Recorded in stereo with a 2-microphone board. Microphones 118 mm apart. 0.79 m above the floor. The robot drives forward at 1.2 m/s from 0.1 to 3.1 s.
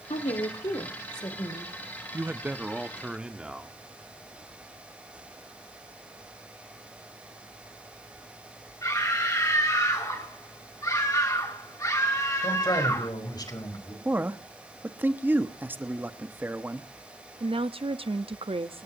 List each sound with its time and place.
0.1 s a woman speaking: 60° left (ahead or behind), 1.7 m; by 1.8 s 30° left (ahead or behind), 3 m
2.1 s a man speaking: 20° right (ahead or behind), 0.5 m; by 3.8 s 5° right (ahead or behind), 1.5 m
8.8 s a scream: 30° left (ahead or behind), 2.5 m
12.4 s a man speaking: 35° left (ahead or behind), 4.5 m
14.1 s a man speaking: 15° right (ahead or behind), 1.0 m
17.4 s a woman speaking: 50° right (ahead or behind), 0.9 m